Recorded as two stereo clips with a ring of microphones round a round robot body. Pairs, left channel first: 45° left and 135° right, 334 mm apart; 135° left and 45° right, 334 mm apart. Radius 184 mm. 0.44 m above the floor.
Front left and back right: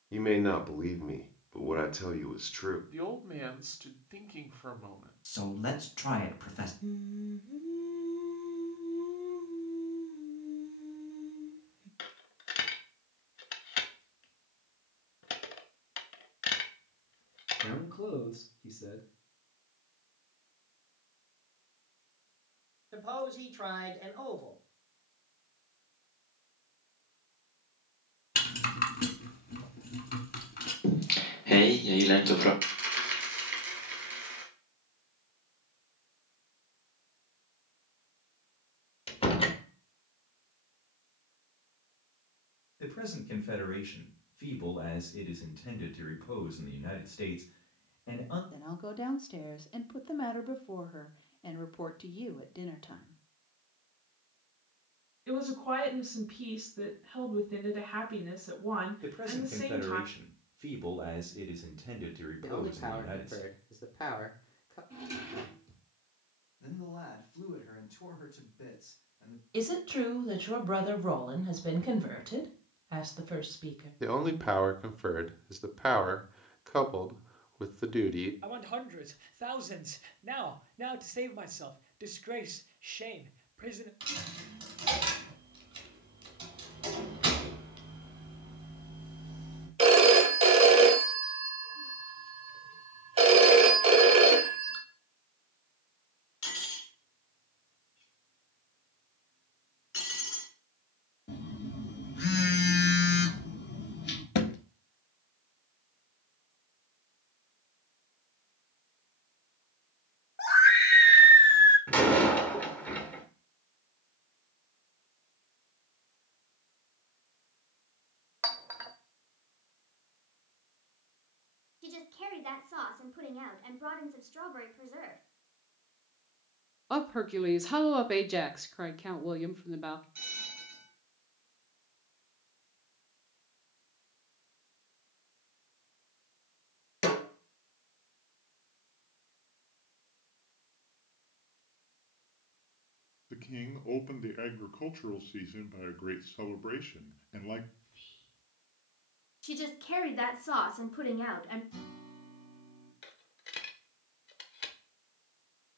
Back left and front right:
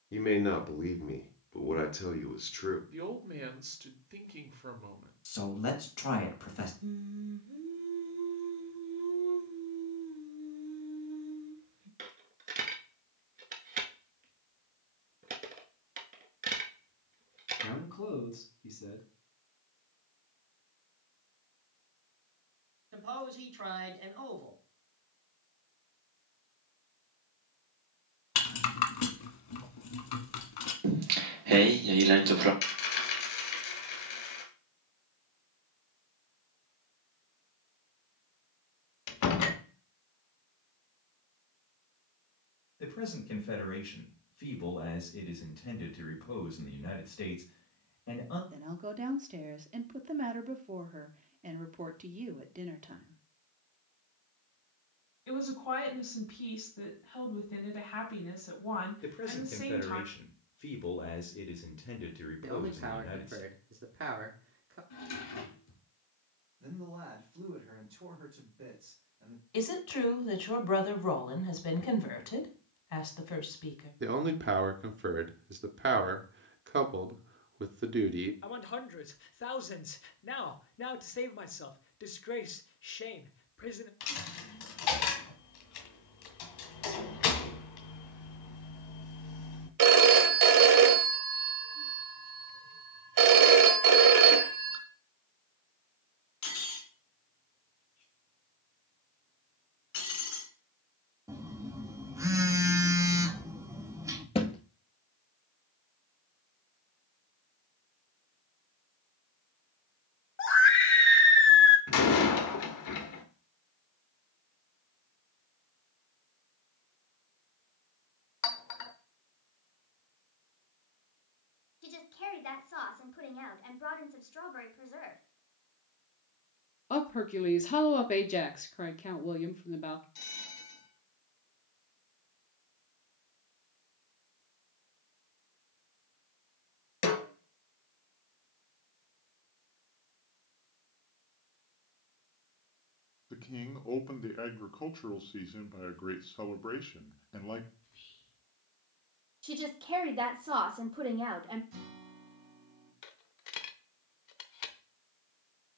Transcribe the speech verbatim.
You may not believe me, but what I tell you is true. The old man stood thinking for a moment. So let's try it, Professor. Brown clothes, he said. Suppose he tried an oval. Hej, jag gillar inte att prata. The present Confederation, feeble as it is intended to repose in the United States, and un- Then I'll go downstairs and put the matter before her and report to you at dinner time. It was a quietness and peace that held within it a happiness at one the present and the Confederation, same time. Feeble as it is intended to repose the only power in the United States. Is the power. Co- then the lad flew at her and tore her to bits. And the- Is it true that your brother Roland has been converted? Asked the first speaker. The only power conferred is the power coupled with the duty. I want hundreds, thousands, now, now to save myself. Disgrace, shame, prison. He just carried that sauce and pudding out and brought in some strawberry preserve. Up, Hercules! Hollow up, Ajax! Cried Count William from the balcony. The king opened the agricultural season by a great celebration, and like She just carried that sauce and pudding out and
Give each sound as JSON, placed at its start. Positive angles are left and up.
{"t": 0.1, "sound": "a man speaking", "azimuth_deg": 130, "distance_m": 1.5}
{"t": 2.9, "sound": "a woman speaking", "azimuth_deg": -55, "distance_m": 1.3}
{"t": 5.2, "sound": "a man speaking", "azimuth_deg": 95, "distance_m": 2.5}
{"t": 6.8, "sound": "singing", "azimuth_deg": -45, "distance_m": 1.3}
{"t": 12.0, "sound": "a dropped coin", "azimuth_deg": 20, "distance_m": 0.8}
{"t": 17.6, "sound": "a man speaking", "azimuth_deg": 100, "distance_m": 3.5}
{"t": 22.9, "sound": "a man speaking", "azimuth_deg": -60, "distance_m": 1.8}
{"t": 28.4, "sound": "a rattle", "azimuth_deg": 110, "distance_m": 1.3}
{"t": 30.8, "sound": "singing", "azimuth_deg": -20, "distance_m": 2.5}
{"t": 32.6, "sound": "a dropped coin", "azimuth_deg": 140, "distance_m": 2.5}
{"t": 39.1, "sound": "a door slam", "azimuth_deg": 115, "distance_m": 1.1}
{"t": 42.8, "sound": "a man speaking", "azimuth_deg": 90, "distance_m": 2.5}
{"t": 48.5, "sound": "a woman speaking", "azimuth_deg": -15, "distance_m": 1.0}
{"t": 55.3, "sound": "a woman speaking", "azimuth_deg": 135, "distance_m": 3.5}
{"t": 59.0, "sound": "a man speaking", "azimuth_deg": 150, "distance_m": 1.3}
{"t": 62.4, "sound": "a man speaking", "azimuth_deg": -25, "distance_m": 1.2}
{"t": 64.9, "sound": "a drawer", "azimuth_deg": 145, "distance_m": 3.5}
{"t": 66.6, "sound": "a man speaking", "azimuth_deg": 5, "distance_m": 2.0}
{"t": 69.5, "sound": "a woman speaking", "azimuth_deg": 150, "distance_m": 2.0}
{"t": 74.0, "sound": "a man speaking", "azimuth_deg": -45, "distance_m": 1.0}
{"t": 78.4, "sound": "a man speaking", "azimuth_deg": 170, "distance_m": 1.0}
{"t": 84.0, "sound": "a dropped coin", "azimuth_deg": 150, "distance_m": 2.0}
{"t": 89.8, "sound": "a phone ringing", "azimuth_deg": -65, "distance_m": 1.1}
{"t": 96.4, "sound": "cutlery clinking", "azimuth_deg": 100, "distance_m": 3.0}
{"t": 101.3, "sound": "a phone buzzing", "azimuth_deg": 30, "distance_m": 1.0}
{"t": 104.3, "sound": "a thud", "azimuth_deg": 65, "distance_m": 0.6}
{"t": 110.4, "sound": "a scream", "azimuth_deg": 95, "distance_m": 1.7}
{"t": 111.9, "sound": "a door slam", "azimuth_deg": 130, "distance_m": 1.3}
{"t": 118.4, "sound": "a clink", "azimuth_deg": 145, "distance_m": 1.4}
{"t": 121.8, "sound": "a woman speaking", "azimuth_deg": 160, "distance_m": 1.5}
{"t": 126.9, "sound": "a woman speaking", "azimuth_deg": 135, "distance_m": 0.7}
{"t": 130.2, "sound": "a bell", "azimuth_deg": 140, "distance_m": 3.0}
{"t": 137.0, "sound": "a snare drum", "azimuth_deg": 95, "distance_m": 3.0}
{"t": 143.3, "sound": "a man speaking", "azimuth_deg": 75, "distance_m": 1.0}
{"t": 147.8, "sound": "whispering", "azimuth_deg": 115, "distance_m": 4.5}
{"t": 149.4, "sound": "a woman speaking", "azimuth_deg": 25, "distance_m": 1.6}
{"t": 151.7, "sound": "a guitar", "azimuth_deg": -30, "distance_m": 3.5}
{"t": 153.0, "sound": "a dropped coin", "azimuth_deg": 105, "distance_m": 0.8}